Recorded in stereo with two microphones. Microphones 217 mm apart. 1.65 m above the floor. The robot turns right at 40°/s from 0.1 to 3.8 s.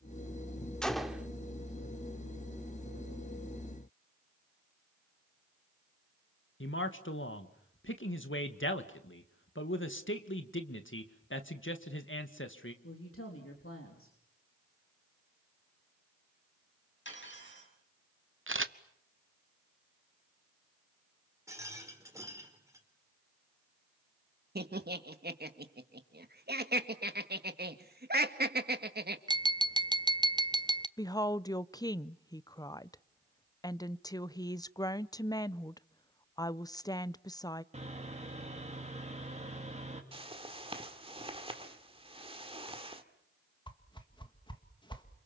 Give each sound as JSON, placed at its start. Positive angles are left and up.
{"t": 0.8, "sound": "a gunshot", "side_deg": 5, "distance_m": 1.4}
{"t": 6.6, "sound": "a man speaking", "side_deg": 65, "distance_m": 2.0}
{"t": 12.8, "sound": "a woman speaking", "side_deg": 80, "distance_m": 3.5}
{"t": 17.1, "sound": "cutlery clinking", "side_deg": 60, "distance_m": 6.5}
{"t": 18.5, "sound": "a camera shutter", "side_deg": -65, "distance_m": 1.0}
{"t": 21.5, "sound": "a rattle", "side_deg": -15, "distance_m": 4.0}
{"t": 24.6, "sound": "laughter", "side_deg": -50, "distance_m": 2.0}
{"t": 29.3, "sound": "tapping", "side_deg": -20, "distance_m": 0.6}
{"t": 31.0, "sound": "a woman speaking", "side_deg": 15, "distance_m": 0.5}
{"t": 37.7, "sound": "sawing", "side_deg": -30, "distance_m": 3.0}
{"t": 40.1, "sound": "a whoosh", "side_deg": -25, "distance_m": 1.9}
{"t": 43.7, "sound": "a whoosh", "side_deg": 20, "distance_m": 1.9}